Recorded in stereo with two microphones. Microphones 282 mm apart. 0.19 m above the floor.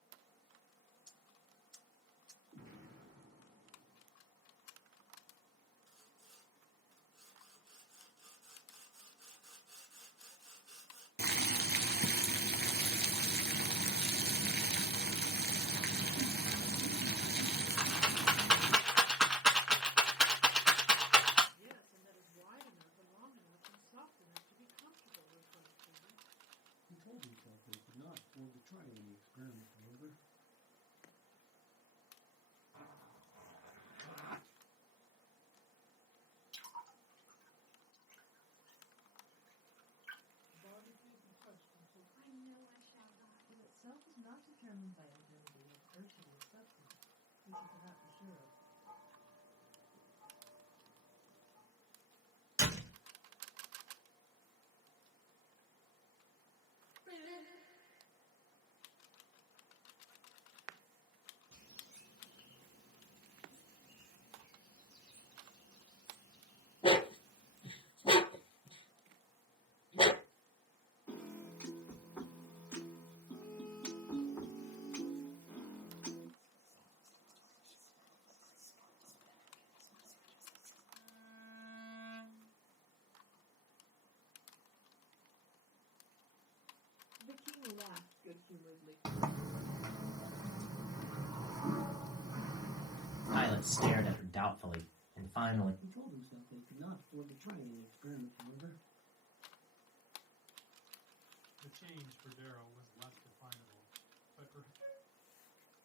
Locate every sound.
1.1 s ticking: 65° right (ahead or behind), 4 m
2.5 s an explosion: 50° right (ahead or behind), 2 m
5.9 s sawing: 60° right (ahead or behind), 1.2 m
11.2 s boiling: 35° right (ahead or behind), 0.5 m
17.8 s a rattle: centre (ahead or behind), 1.1 m
21.5 s a woman speaking: 30° right (ahead or behind), 1.8 m
26.9 s a man speaking: 55° right (ahead or behind), 2.5 m
32.7 s a zipper: 85° right, 1.1 m
36.5 s a splash: 60° right (ahead or behind), 2.5 m
40.5 s a woman speaking: 40° right (ahead or behind), 1.5 m
42.1 s a woman speaking: 65° right (ahead or behind), 4 m
43.5 s a woman speaking: 30° right (ahead or behind), 1.3 m
47.5 s a bell: 55° right (ahead or behind), 1.3 m
52.6 s a door slam: 10° right (ahead or behind), 1.6 m
57.1 s singing: 60° right (ahead or behind), 2.5 m
61.5 s a bird: 75° right (ahead or behind), 3 m
66.8 s a dog barking: 20° left (ahead or behind), 0.5 m
71.1 s a piano: 5° left (ahead or behind), 1.6 m
76.4 s whispering: 20° right (ahead or behind), 1.2 m
80.9 s a violin: 75° right (ahead or behind), 3.5 m
87.2 s a woman speaking: 60° right (ahead or behind), 3 m
89.0 s a sliding door: 15° right (ahead or behind), 0.6 m
93.3 s a man speaking: 20° left (ahead or behind), 1.7 m
95.8 s a man speaking: 70° right (ahead or behind), 3 m
101.6 s a man speaking: 10° right (ahead or behind), 1.7 m
104.8 s a flute: 65° right (ahead or behind), 1.6 m